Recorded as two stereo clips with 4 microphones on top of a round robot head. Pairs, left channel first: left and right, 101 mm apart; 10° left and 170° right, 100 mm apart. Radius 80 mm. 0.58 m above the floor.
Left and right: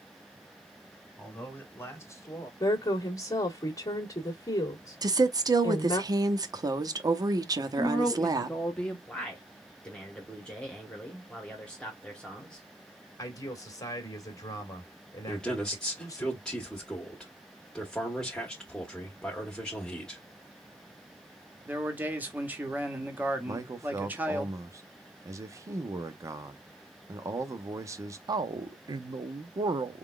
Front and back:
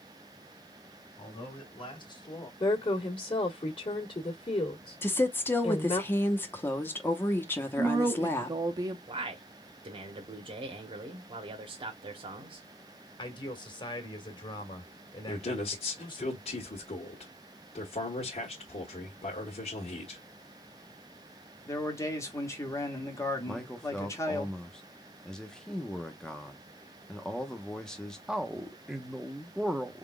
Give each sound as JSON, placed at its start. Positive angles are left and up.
{"t": 1.2, "sound": "a man speaking", "azimuth_deg": 15, "distance_m": 2.0}
{"t": 2.6, "sound": "a woman speaking", "azimuth_deg": 35, "distance_m": 1.8}
{"t": 5.0, "sound": "a woman speaking", "azimuth_deg": -55, "distance_m": 0.9}
{"t": 7.8, "sound": "a woman speaking", "azimuth_deg": 165, "distance_m": 0.7}
{"t": 9.1, "sound": "a man speaking", "azimuth_deg": 170, "distance_m": 1.1}
{"t": 13.2, "sound": "a man speaking", "azimuth_deg": 40, "distance_m": 1.9}
{"t": 15.3, "sound": "a man speaking", "azimuth_deg": 5, "distance_m": 1.4}
{"t": 21.6, "sound": "a man speaking", "azimuth_deg": -30, "distance_m": 1.3}
{"t": 23.5, "sound": "a man speaking", "azimuth_deg": -70, "distance_m": 0.7}
{"t": 28.3, "sound": "a man speaking", "azimuth_deg": -85, "distance_m": 0.7}